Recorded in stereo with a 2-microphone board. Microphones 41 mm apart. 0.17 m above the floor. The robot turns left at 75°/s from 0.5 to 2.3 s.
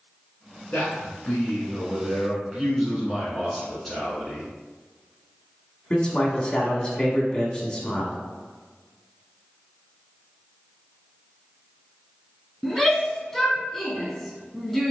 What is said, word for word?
That being over there abuses my hospitality. Prince Michael sat on his favorite bench and smiled. Mister Penis, do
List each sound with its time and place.
0.7 s a man speaking: 120° left, 1.5 m; by 4.5 s straight ahead, 1.5 m
5.9 s a man speaking: 25° left (ahead or behind), 1.1 m
12.6 s a shout: 5° left (ahead or behind), 1.5 m